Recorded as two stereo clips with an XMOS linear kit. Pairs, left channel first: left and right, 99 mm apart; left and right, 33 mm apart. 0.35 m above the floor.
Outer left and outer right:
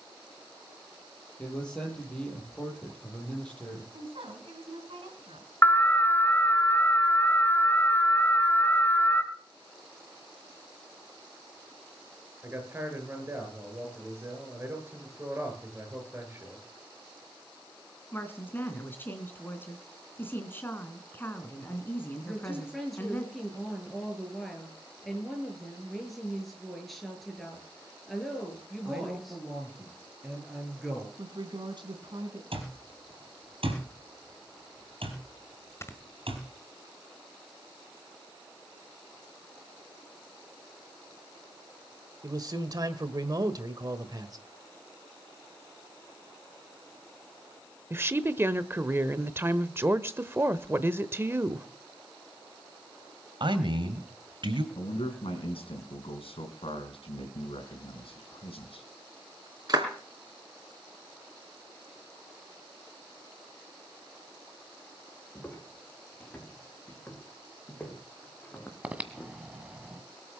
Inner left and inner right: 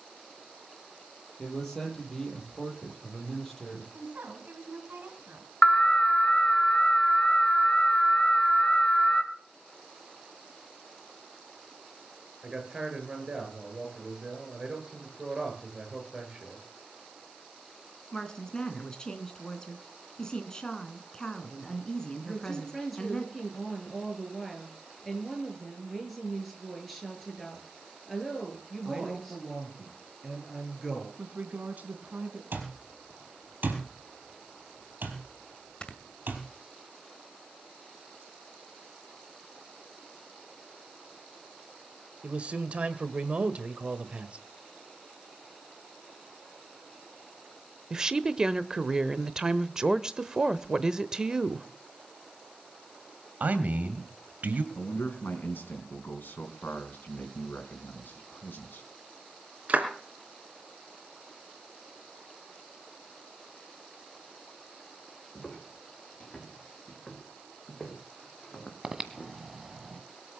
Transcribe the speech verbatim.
It was said to be a portrait of a minister. And so there was no fiasco. I got tired and run down while Walter was ill, and I don't seem to throw it off as I hoped I should. Marston's manner was changed towards her. He seemed shy, cowed, and uneasy in her presence. The two friends were looking on all the while, and one of them, raising his voice, shouted out, "Hello, you boys!" I don't belong here, and I'm going. With regard to the private... It was soon time for Grimaud to recall the past. If she began her career in the time of George the Fourth, what is it to you? I mean, do you wonder if my instinct will go so far as to make me recognize his presence?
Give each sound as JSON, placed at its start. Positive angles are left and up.
{"t": 1.4, "sound": "a man speaking", "side_deg": 10, "distance_m": 8.5}
{"t": 3.9, "sound": "a woman speaking", "side_deg": -75, "distance_m": 4.0}
{"t": 5.6, "sound": "an alarm", "side_deg": 20, "distance_m": 2.0}
{"t": 12.4, "sound": "a man speaking", "side_deg": -25, "distance_m": 7.5}
{"t": 18.1, "sound": "a woman speaking", "side_deg": 20, "distance_m": 3.0}
{"t": 22.3, "sound": "a woman speaking", "side_deg": 0, "distance_m": 6.5}
{"t": 28.8, "sound": "a man speaking", "side_deg": -5, "distance_m": 7.0}
{"t": 31.2, "sound": "a woman speaking", "side_deg": -50, "distance_m": 4.0}
{"t": 32.5, "sound": "an alarm clock", "side_deg": -65, "distance_m": 4.0}
{"t": 35.8, "sound": "snoring", "side_deg": 30, "distance_m": 1.8}
{"t": 42.2, "sound": "a man speaking", "side_deg": -40, "distance_m": 1.6}
{"t": 47.9, "sound": "a woman speaking", "side_deg": -20, "distance_m": 1.0}
{"t": 53.4, "sound": "a man speaking", "side_deg": -55, "distance_m": 2.0}
{"t": 54.8, "sound": "a man speaking", "side_deg": 70, "distance_m": 4.0}
{"t": 59.7, "sound": "a clap", "side_deg": -45, "distance_m": 4.0}
{"t": 65.3, "sound": "footsteps", "side_deg": 20, "distance_m": 6.0}
{"t": 68.8, "sound": "breathing", "side_deg": -15, "distance_m": 1.4}